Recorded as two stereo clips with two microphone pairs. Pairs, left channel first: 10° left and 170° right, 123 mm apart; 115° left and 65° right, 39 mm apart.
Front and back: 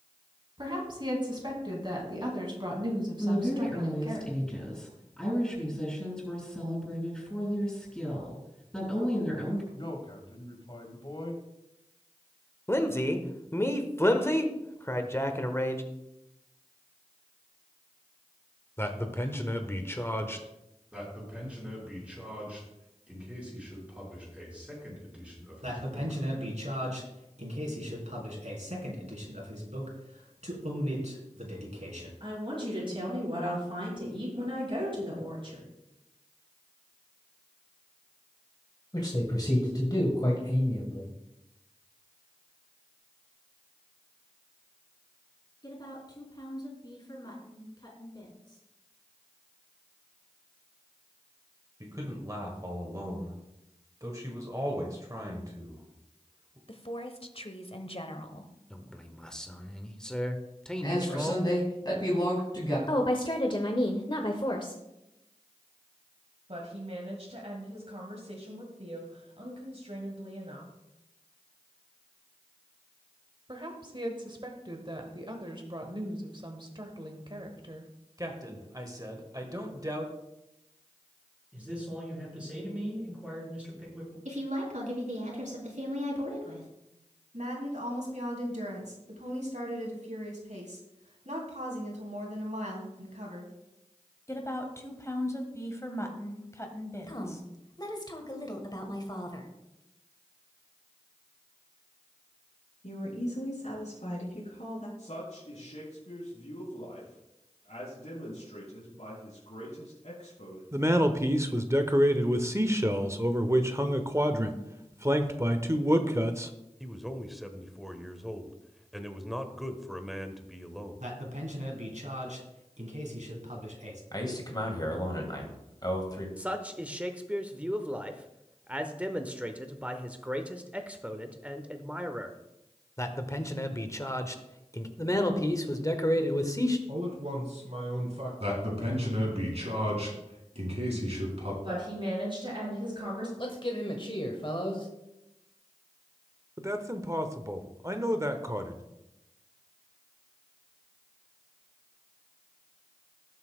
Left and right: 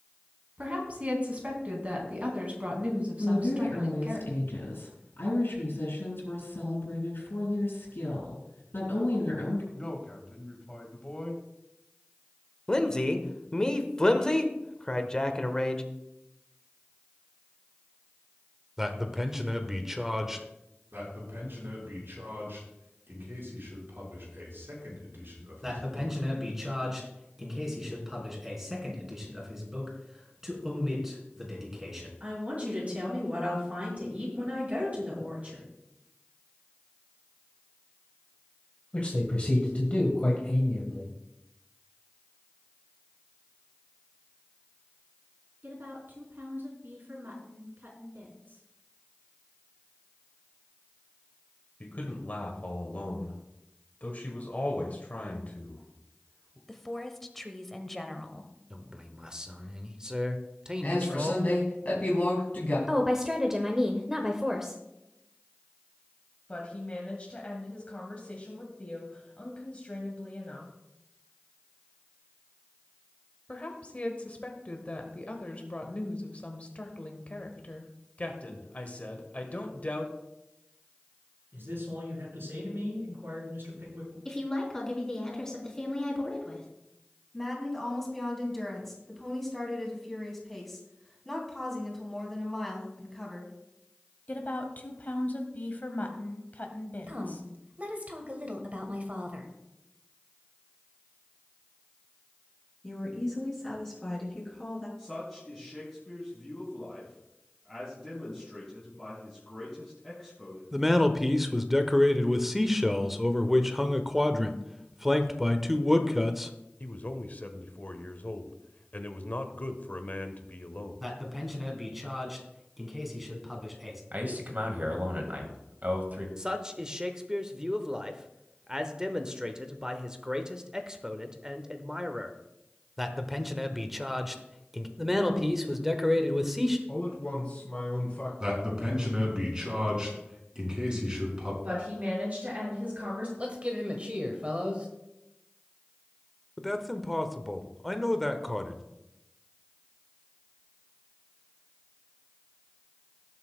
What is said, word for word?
Perhaps he had suspected that the others brought news of From the some very struggle to earliest carry. ages, Irish musicians were celebrated for their skill, not only in their own. No, Captain, replied the boy. Flimsy? Me, flimsy? Cried Jack in a rage. That the pensioner be charged, that the pensioner be charged in case he should publish a second edition of That the his book. pensioner be charged, in case he should publish a second edition of his book, to omit the dedication. I want you to tell me what I'll find to eat when I go to the orchard. Which they proceeded to do quite amiably. Get about two pounds of beef or mutton cut in bits. She couldn't laugh all alone, though she was always trying to. The forest trees in general. Don't blame my son any, sir. Tain't As for fault. Sunday, epilogue to go. Oh, by stratagem, I mean, not by force. But he managed to end his conversation with Theo unconstrainedly enough. Perhaps he had suspected that the others brought news of some startling character. Captain, I said, I don't doubt... Is this all you have to say to me? Inquired Mister Pickwick. If you like, I'll give you the address of the family I boarded with. Maddened almost beyond endurance, the pony started at a furious pace, not pausing until more than a mile had been covered. Get about two pounds of beef or mutton cut in bits. Come, let us talk a little about my father. You were easily satisfied if you call that. Such is Shakespeare's view of life, as demonstrated by his greatest expose. The mantelpiece was decorated with seashells over which hung a quadrant, flanked by two woodcuts. He was only seventy-four years old, and it was not good for a man to be alone. That the pensioner be charged, in case he should publish a... I used to come out here alone at night. Oh, three... Such is Shakespeare's view of life, as demonstrated by his greatest exponent and admirer. That the pensioner be charged... In... The mantelpiece was decorated with seashells... All at once, my own fact... That the pensioner be charged, in case he should publish... But he managed to end his conversation... Let's give him a cheer, fellows. But that's impossible. I know that cottage.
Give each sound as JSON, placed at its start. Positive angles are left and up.
{"t": 0.6, "sound": "a woman speaking", "azimuth_deg": -115, "distance_m": 3.5}
{"t": 3.2, "sound": "a woman speaking", "azimuth_deg": 95, "distance_m": 7.0}
{"t": 9.7, "sound": "a man speaking", "azimuth_deg": 50, "distance_m": 2.5}
{"t": 12.7, "sound": "a man speaking", "azimuth_deg": 60, "distance_m": 1.0}
{"t": 18.8, "sound": "a man speaking", "azimuth_deg": -5, "distance_m": 1.2}
{"t": 20.9, "sound": "a man speaking", "azimuth_deg": -85, "distance_m": 6.0}
{"t": 25.6, "sound": "a man speaking", "azimuth_deg": -145, "distance_m": 4.0}
{"t": 32.2, "sound": "a woman speaking", "azimuth_deg": -120, "distance_m": 6.5}
{"t": 38.9, "sound": "a man speaking", "azimuth_deg": 65, "distance_m": 2.0}
{"t": 45.6, "sound": "a woman speaking", "azimuth_deg": -40, "distance_m": 4.0}
{"t": 51.8, "sound": "a man speaking", "azimuth_deg": 140, "distance_m": 1.7}
{"t": 56.7, "sound": "a woman speaking", "azimuth_deg": 30, "distance_m": 1.3}
{"t": 58.7, "sound": "a man speaking", "azimuth_deg": -60, "distance_m": 1.2}
{"t": 60.8, "sound": "a man speaking", "azimuth_deg": 65, "distance_m": 3.0}
{"t": 62.9, "sound": "a woman speaking", "azimuth_deg": 5, "distance_m": 1.0}
{"t": 66.5, "sound": "a woman speaking", "azimuth_deg": 165, "distance_m": 1.8}
{"t": 73.5, "sound": "a woman speaking", "azimuth_deg": 155, "distance_m": 1.3}
{"t": 78.2, "sound": "a man speaking", "azimuth_deg": 145, "distance_m": 1.9}
{"t": 81.5, "sound": "a man speaking", "azimuth_deg": -85, "distance_m": 6.0}
{"t": 84.2, "sound": "a woman speaking", "azimuth_deg": -170, "distance_m": 3.5}
{"t": 87.3, "sound": "a woman speaking", "azimuth_deg": -160, "distance_m": 3.5}
{"t": 94.3, "sound": "a woman speaking", "azimuth_deg": 75, "distance_m": 1.8}
{"t": 97.1, "sound": "a woman speaking", "azimuth_deg": -35, "distance_m": 2.0}
{"t": 102.8, "sound": "a woman speaking", "azimuth_deg": 35, "distance_m": 4.5}
{"t": 105.0, "sound": "a man speaking", "azimuth_deg": 35, "distance_m": 4.0}
{"t": 110.7, "sound": "a man speaking", "azimuth_deg": -140, "distance_m": 0.9}
{"t": 116.8, "sound": "a man speaking", "azimuth_deg": 105, "distance_m": 1.2}
{"t": 121.0, "sound": "a man speaking", "azimuth_deg": -155, "distance_m": 2.5}
{"t": 124.1, "sound": "a man speaking", "azimuth_deg": -35, "distance_m": 2.5}
{"t": 126.4, "sound": "a man speaking", "azimuth_deg": -105, "distance_m": 0.8}
{"t": 133.0, "sound": "a man speaking", "azimuth_deg": 10, "distance_m": 1.0}
{"t": 135.0, "sound": "a man speaking", "azimuth_deg": 5, "distance_m": 1.2}
{"t": 136.9, "sound": "a man speaking", "azimuth_deg": 170, "distance_m": 3.0}
{"t": 138.4, "sound": "a man speaking", "azimuth_deg": -135, "distance_m": 4.0}
{"t": 141.6, "sound": "a woman speaking", "azimuth_deg": -115, "distance_m": 7.0}
{"t": 143.4, "sound": "a man speaking", "azimuth_deg": -20, "distance_m": 1.5}
{"t": 146.6, "sound": "a man speaking", "azimuth_deg": -155, "distance_m": 0.9}